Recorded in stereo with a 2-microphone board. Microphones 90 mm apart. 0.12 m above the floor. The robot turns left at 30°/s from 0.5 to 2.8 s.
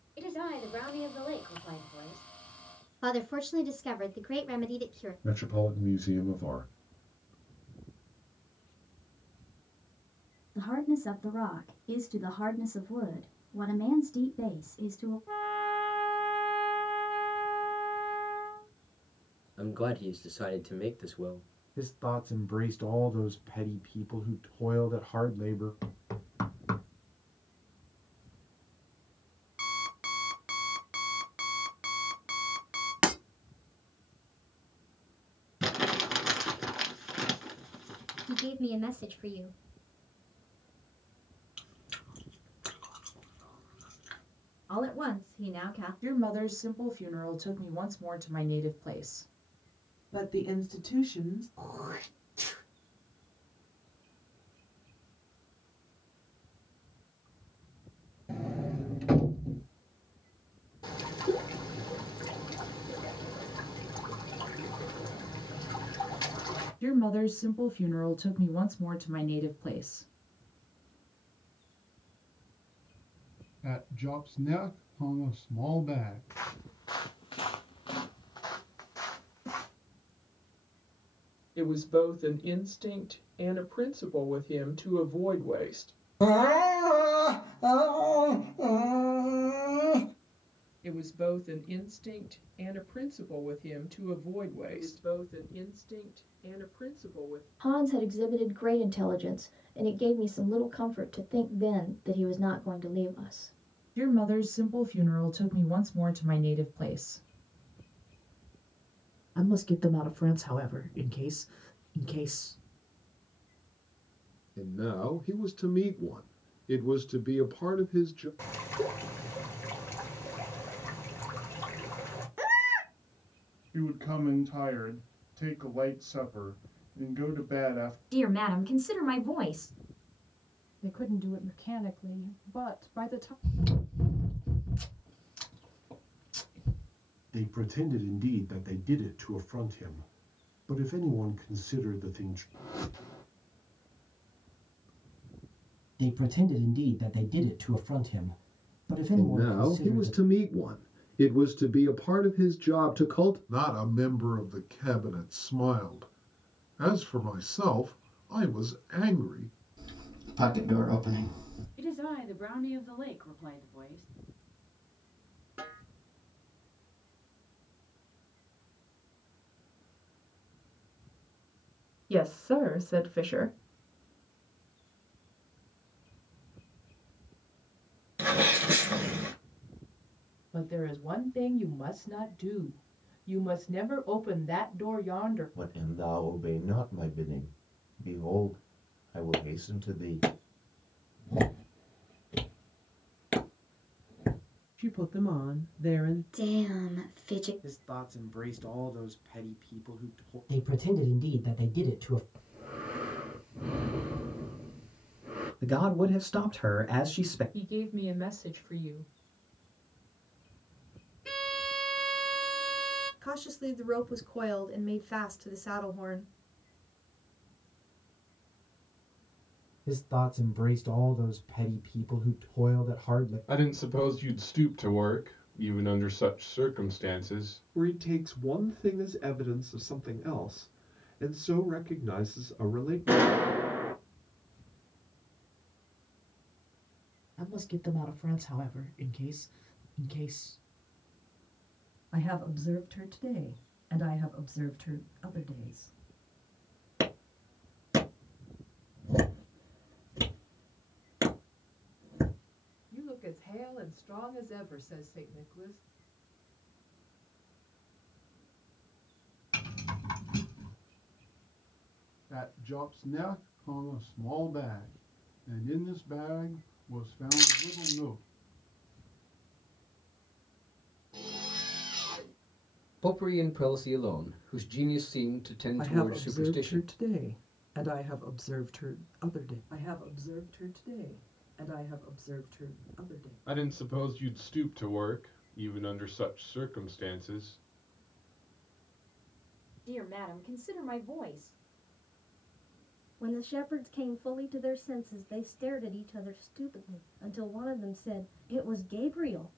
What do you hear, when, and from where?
0.2 s a woman speaking: 155° left, 2.5 m; by 2.2 s 105° left, 2.5 m
3.0 s a woman speaking: 5° left (ahead or behind), 1.6 m
5.2 s a man speaking: 30° left (ahead or behind), 1.3 m
10.6 s a woman speaking: 30° left (ahead or behind), 1.5 m
15.3 s a trumpet: 10° left (ahead or behind), 0.7 m
19.6 s a man speaking: 5° right (ahead or behind), 1.1 m
21.8 s a man speaking: 20° left (ahead or behind), 1.2 m
25.8 s knocking: 35° left (ahead or behind), 1.2 m
29.6 s an alarm clock: 15° right (ahead or behind), 1.1 m
33.0 s breaking glass: 10° right (ahead or behind), 1.5 m
35.6 s crumpling: 5° right (ahead or behind), 1.2 m
38.3 s a woman speaking: 20° right (ahead or behind), 1.1 m
41.6 s chewing: 10° right (ahead or behind), 1.6 m
44.7 s a woman speaking: 20° left (ahead or behind), 1.8 m
46.0 s a woman speaking: 35° right (ahead or behind), 1.3 m
50.1 s a woman speaking: 55° left (ahead or behind), 2.5 m
51.6 s throat clearing: 30° right (ahead or behind), 0.9 m
58.3 s a sliding door: 5° left (ahead or behind), 1.2 m
60.8 s a bird: 50° left (ahead or behind), 1.6 m
66.8 s a woman speaking: 25° left (ahead or behind), 1.3 m
73.6 s a man speaking: 10° left (ahead or behind), 2.5 m
76.3 s footsteps: 30° left (ahead or behind), 0.8 m
81.6 s a woman speaking: 50° left (ahead or behind), 2 m
86.2 s crying: 45° left (ahead or behind), 1.0 m
90.8 s a woman speaking: centre (ahead or behind), 1.8 m
94.7 s a woman speaking: 20° left (ahead or behind), 1.4 m
97.6 s a woman speaking: 10° right (ahead or behind), 1.3 m
104.0 s a woman speaking: 30° right (ahead or behind), 1.7 m
109.3 s a woman speaking: 15° left (ahead or behind), 1.2 m
114.6 s a man speaking: 10° left (ahead or behind), 1.3 m
118.4 s a bird: 25° left (ahead or behind), 1.6 m
122.4 s a baby crying: 25° right (ahead or behind), 0.6 m
123.7 s a man speaking: 45° right (ahead or behind), 1.6 m
128.1 s a woman speaking: 5° left (ahead or behind), 1.2 m
130.8 s a woman speaking: 30° left (ahead or behind), 1.3 m
133.4 s chewing: 15° left (ahead or behind), 1.7 m
137.3 s a man speaking: 30° right (ahead or behind), 1.2 m
142.5 s a whoosh: 40° left (ahead or behind), 1.2 m
146.0 s a man speaking: 55° right (ahead or behind), 2.0 m
149.2 s a man speaking: 25° left (ahead or behind), 1.1 m
153.5 s a man speaking: 10° right (ahead or behind), 1.0 m
159.8 s a sliding door: 55° right (ahead or behind), 1.1 m
161.8 s a woman speaking: 25° left (ahead or behind), 1.9 m
165.6 s a snare drum: 20° right (ahead or behind), 1.7 m
172.1 s a woman speaking: 10° right (ahead or behind), 1.1 m
178.2 s a sneeze: 25° right (ahead or behind), 1.5 m
180.5 s a woman speaking: centre (ahead or behind), 1.8 m
185.6 s a man speaking: 60° left (ahead or behind), 2.5 m
189.3 s a clap: 15° left (ahead or behind), 1.2 m
194.8 s a woman speaking: 25° right (ahead or behind), 1.6 m
196.3 s a woman speaking: 10° right (ahead or behind), 1.3 m
197.6 s a man speaking: 5° right (ahead or behind), 1.4 m
200.5 s a man speaking: 50° left (ahead or behind), 2.5 m
202.3 s breathing: 10° right (ahead or behind), 1.0 m
205.6 s a man speaking: 10° right (ahead or behind), 1.3 m
207.5 s a woman speaking: 35° right (ahead or behind), 1.8 m
211.2 s a violin: 5° left (ahead or behind), 0.7 m
213.2 s a woman speaking: 5° right (ahead or behind), 1.2 m
219.9 s a man speaking: 50° left (ahead or behind), 2.5 m
223.5 s a man speaking: 40° left (ahead or behind), 1.7 m
227.8 s a man speaking: 10° right (ahead or behind), 2 m
233.1 s a gunshot: 25° right (ahead or behind), 0.9 m
237.4 s a woman speaking: 15° left (ahead or behind), 2.5 m
242.1 s a woman speaking: 15° right (ahead or behind), 1.9 m
247.0 s a clap: 40° right (ahead or behind), 1.2 m
252.9 s a woman speaking: 30° left (ahead or behind), 2 m
259.5 s a rattle: 55° left (ahead or behind), 2.5 m
262.3 s a man speaking: 25° left (ahead or behind), 1.6 m
267.3 s a splash: 40° left (ahead or behind), 0.6 m
271.1 s a zipper: 60° right (ahead or behind), 1.0 m
273.0 s a man speaking: 50° left (ahead or behind), 1.9 m
275.8 s a woman speaking: 5° right (ahead or behind), 1.1 m
279.7 s a woman speaking: 25° right (ahead or behind), 1.8 m
283.5 s a man speaking: 10° left (ahead or behind), 1.8 m
289.9 s a woman speaking: 20° left (ahead or behind), 2 m
293.2 s a woman speaking: 20° left (ahead or behind), 1.1 m